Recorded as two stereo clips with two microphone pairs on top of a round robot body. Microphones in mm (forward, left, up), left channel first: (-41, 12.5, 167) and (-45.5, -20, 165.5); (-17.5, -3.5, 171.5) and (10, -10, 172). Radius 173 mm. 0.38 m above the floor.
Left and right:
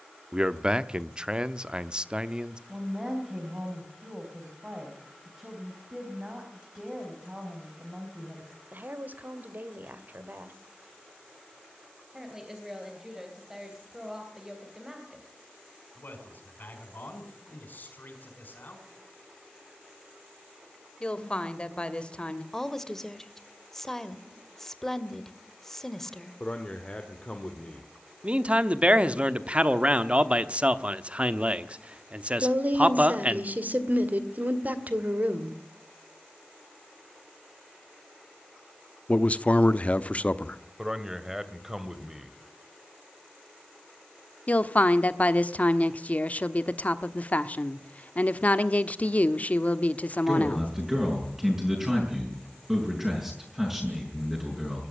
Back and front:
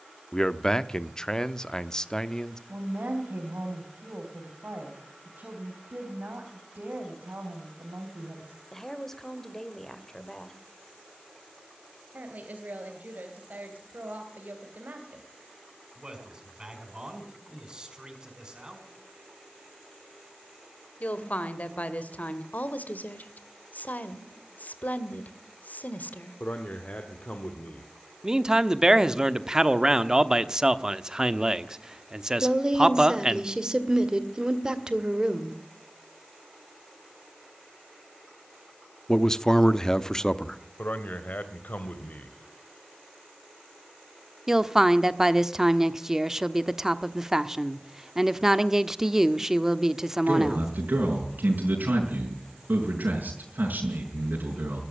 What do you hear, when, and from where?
0.3 s a man speaking: 140° right, 1.3 m
2.7 s a woman speaking: 35° right, 4.5 m
8.7 s a woman speaking: 120° right, 2 m
12.1 s a woman speaking: 25° right, 3 m
15.9 s a man speaking: 50° left, 5.5 m
21.0 s a woman speaking: 140° left, 2.5 m
22.5 s a woman speaking: 160° left, 2 m
26.4 s a man speaking: 140° left, 2 m
28.2 s a man speaking: 75° right, 1.3 m
32.4 s a woman speaking: 75° right, 2.5 m
39.1 s a man speaking: 105° left, 1.3 m
40.8 s a man speaking: 175° right, 2.5 m
44.5 s a woman speaking: 55° left, 1.5 m
50.3 s a man speaking: 20° right, 5 m